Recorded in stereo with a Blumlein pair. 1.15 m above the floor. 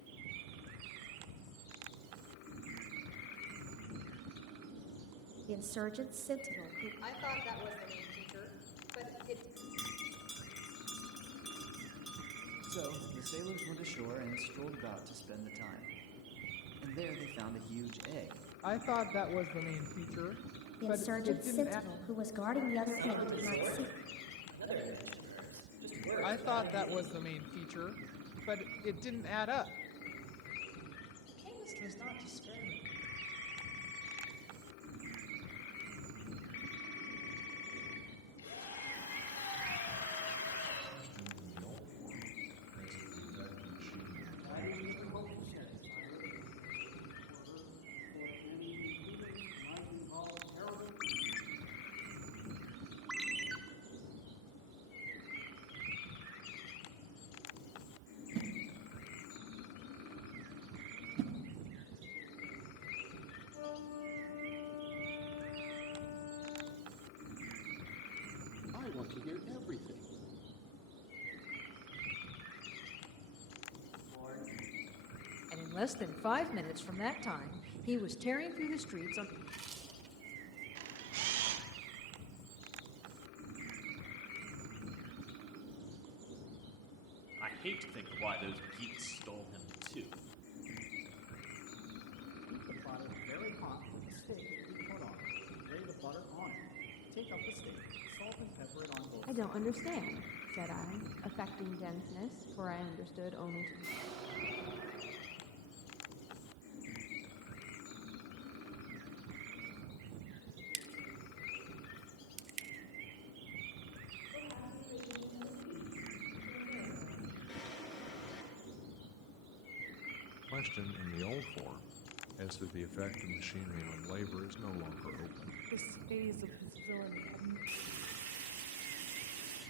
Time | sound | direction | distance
5.5 | a woman speaking | 45° right | 1.2 m
7.0 | a woman speaking | 35° left | 3.5 m
9.6 | a bell | 5° right | 6 m
12.7 | a man speaking | 40° right | 1.6 m
18.6 | a woman speaking | 40° left | 0.7 m
20.8 | a woman speaking | 30° left | 1.9 m
22.9 | a man speaking | 65° right | 4 m
26.2 | a woman speaking | 30° left | 0.7 m
31.3 | a woman speaking | 10° left | 5 m
32.9 | a phone ringing | 50° left | 3 m
38.4 | a drill | 65° left | 7 m
40.9 | a man speaking | 25° right | 6.5 m
44.4 | a man speaking | 60° left | 2.5 m
51.0 | a ringtone | 35° left | 0.7 m
53.1 | a ringtone | 5° right | 1.7 m
58.4 | a whoosh | 35° right | 2 m
63.5 | a flute | 55° left | 1.2 m
68.7 | a man speaking | 10° left | 3 m
74.1 | a man speaking | 50° left | 7 m
75.5 | a woman speaking | 15° left | 1.6 m
79.4 | chewing | 25° right | 4 m
80.8 | a camera shutter | 55° right | 1.4 m
87.4 | a man speaking | 10° right | 2.5 m
92.5 | a man speaking | 60° left | 1.9 m
99.3 | a woman speaking | 25° left | 1.1 m
103.8 | an explosion | 30° right | 7 m
110.7 | a crack | 30° right | 1.6 m
114.3 | a woman speaking | 60° left | 4.5 m
117.5 | a drawer | 30° left | 7.5 m
120.5 | a man speaking | 35° left | 0.9 m
125.7 | a woman speaking | 65° right | 0.8 m
127.7 | frying | 50° right | 6.5 m